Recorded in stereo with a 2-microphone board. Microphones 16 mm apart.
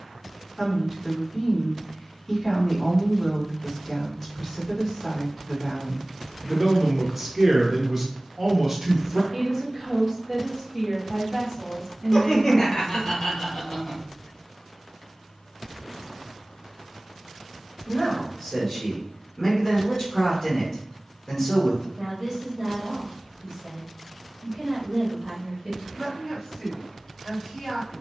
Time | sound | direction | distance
0.6 | a woman speaking | centre (ahead or behind) | 1.5 m
6.4 | a man speaking | 20° right (ahead or behind) | 0.6 m
9.3 | a woman speaking | 15° right (ahead or behind) | 1.4 m
12.1 | laughter | 45° left (ahead or behind) | 1.1 m
17.9 | a man speaking | 25° left (ahead or behind) | 1.4 m
22.0 | a woman speaking | 30° right (ahead or behind) | 1.1 m
26.0 | a woman speaking | 15° left (ahead or behind) | 1.7 m